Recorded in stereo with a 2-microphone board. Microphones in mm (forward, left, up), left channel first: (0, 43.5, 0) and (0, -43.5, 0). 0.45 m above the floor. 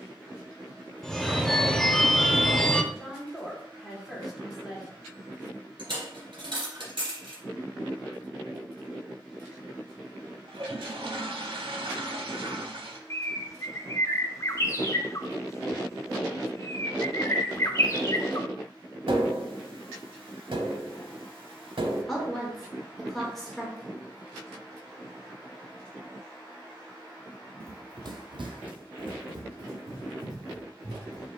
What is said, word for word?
John Thorpe had first misled. All at once, the clock struck.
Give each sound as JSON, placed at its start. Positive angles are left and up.
{"t": 1.0, "sound": "a phone ringing", "side_deg": 0, "distance_m": 0.5}
{"t": 2.9, "sound": "a woman speaking", "side_deg": -5, "distance_m": 1.4}
{"t": 5.8, "sound": "a dropped coin", "side_deg": -65, "distance_m": 2.0}
{"t": 10.5, "sound": "a toilet flushing", "side_deg": -85, "distance_m": 0.6}
{"t": 13.1, "sound": "a bird", "side_deg": 35, "distance_m": 0.6}
{"t": 19.1, "sound": "tapping", "side_deg": -85, "distance_m": 0.7}
{"t": 22.1, "sound": "a woman speaking", "side_deg": 5, "distance_m": 0.9}
{"t": 27.6, "sound": "running footsteps", "side_deg": -25, "distance_m": 0.5}